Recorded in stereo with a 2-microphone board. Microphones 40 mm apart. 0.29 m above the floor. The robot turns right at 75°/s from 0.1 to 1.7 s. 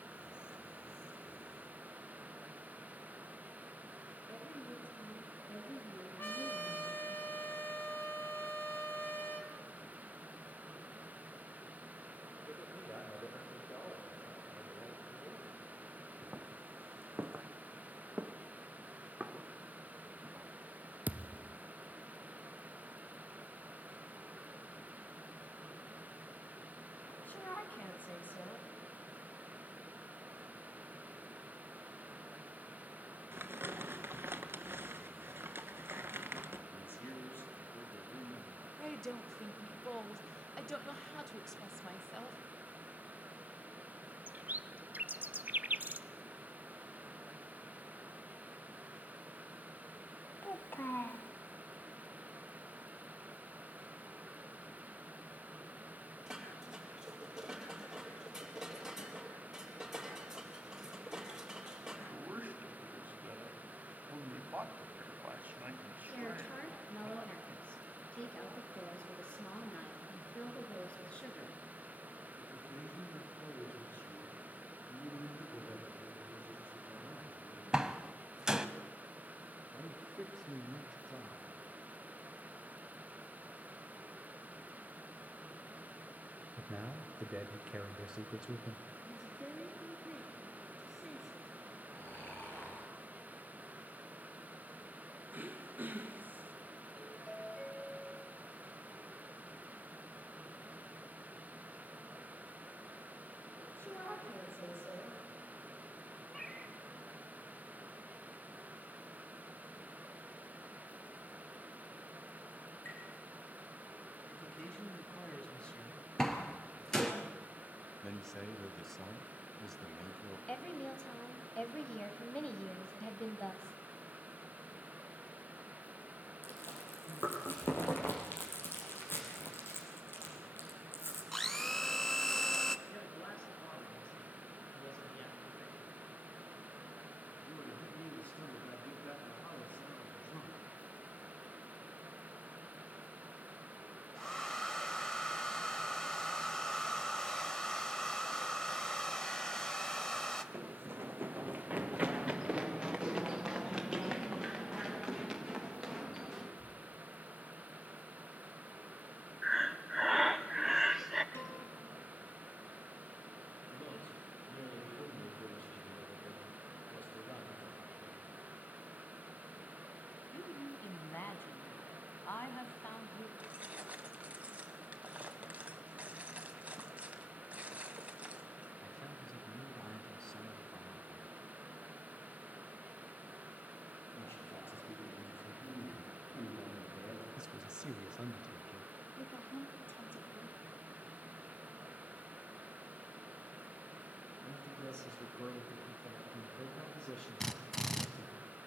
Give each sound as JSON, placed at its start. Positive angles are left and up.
{"t": 4.3, "sound": "a woman speaking", "side_deg": 50, "distance_m": 4.0}
{"t": 6.2, "sound": "a trumpet", "side_deg": 60, "distance_m": 3.0}
{"t": 12.4, "sound": "a man speaking", "side_deg": 50, "distance_m": 7.0}
{"t": 16.2, "sound": "footsteps", "side_deg": -30, "distance_m": 1.0}
{"t": 21.1, "sound": "a thud", "side_deg": -40, "distance_m": 0.6}
{"t": 27.1, "sound": "a woman speaking", "side_deg": 50, "distance_m": 2.0}
{"t": 33.3, "sound": "crumpling", "side_deg": -80, "distance_m": 1.2}
{"t": 36.7, "sound": "a man speaking", "side_deg": 65, "distance_m": 4.5}
{"t": 38.8, "sound": "a woman speaking", "side_deg": 15, "distance_m": 1.2}
{"t": 44.3, "sound": "a bird", "side_deg": -50, "distance_m": 0.7}
{"t": 50.4, "sound": "a child speaking", "side_deg": 60, "distance_m": 1.0}
{"t": 56.3, "sound": "dishes clattering", "side_deg": -15, "distance_m": 5.5}
{"t": 62.1, "sound": "a man speaking", "side_deg": -50, "distance_m": 2.0}
{"t": 66.1, "sound": "a woman speaking", "side_deg": 35, "distance_m": 3.5}
{"t": 72.4, "sound": "a man speaking", "side_deg": 65, "distance_m": 8.5}
{"t": 77.7, "sound": "a door slam", "side_deg": -20, "distance_m": 1.3}
{"t": 79.7, "sound": "a man speaking", "side_deg": 10, "distance_m": 3.5}
{"t": 86.6, "sound": "a man speaking", "side_deg": -25, "distance_m": 1.1}
{"t": 89.0, "sound": "a woman speaking", "side_deg": -5, "distance_m": 4.5}
{"t": 91.9, "sound": "snoring", "side_deg": 75, "distance_m": 6.0}
{"t": 95.3, "sound": "throat clearing", "side_deg": -50, "distance_m": 1.4}
{"t": 97.0, "sound": "a doorbell", "side_deg": 10, "distance_m": 2.5}
{"t": 103.6, "sound": "a woman speaking", "side_deg": 80, "distance_m": 9.5}
{"t": 106.3, "sound": "a cat meowing", "side_deg": 5, "distance_m": 2.5}
{"t": 112.8, "sound": "tapping", "side_deg": 60, "distance_m": 6.0}
{"t": 114.3, "sound": "a man speaking", "side_deg": 25, "distance_m": 2.0}
{"t": 116.2, "sound": "a door slam", "side_deg": 10, "distance_m": 3.0}
{"t": 118.0, "sound": "a man speaking", "side_deg": 10, "distance_m": 1.4}
{"t": 120.5, "sound": "a woman speaking", "side_deg": 30, "distance_m": 1.6}
{"t": 126.4, "sound": "chewing", "side_deg": 65, "distance_m": 5.0}
{"t": 131.3, "sound": "a blender", "side_deg": 10, "distance_m": 1.1}
{"t": 132.9, "sound": "a man speaking", "side_deg": 35, "distance_m": 3.5}
{"t": 137.4, "sound": "a man speaking", "side_deg": 45, "distance_m": 3.5}
{"t": 144.2, "sound": "a hair dryer", "side_deg": 15, "distance_m": 1.5}
{"t": 150.5, "sound": "running footsteps", "side_deg": -70, "distance_m": 0.8}
{"t": 156.6, "sound": "a thud", "side_deg": 40, "distance_m": 7.5}
{"t": 159.4, "sound": "breathing", "side_deg": -10, "distance_m": 0.9}
{"t": 161.3, "sound": "a piano", "side_deg": 85, "distance_m": 4.0}
{"t": 163.7, "sound": "a man speaking", "side_deg": 45, "distance_m": 8.0}
{"t": 170.3, "sound": "a woman speaking", "side_deg": 55, "distance_m": 1.9}
{"t": 173.4, "sound": "keys jangling", "side_deg": -40, "distance_m": 1.4}
{"t": 178.8, "sound": "a man speaking", "side_deg": 20, "distance_m": 2.5}
{"t": 184.1, "sound": "a man speaking", "side_deg": 75, "distance_m": 7.0}
{"t": 187.4, "sound": "a man speaking", "side_deg": -25, "distance_m": 1.2}
{"t": 189.2, "sound": "a woman speaking", "side_deg": 55, "distance_m": 1.8}
{"t": 194.4, "sound": "a man speaking", "side_deg": 25, "distance_m": 4.5}
{"t": 197.4, "sound": "a drill", "side_deg": 15, "distance_m": 1.1}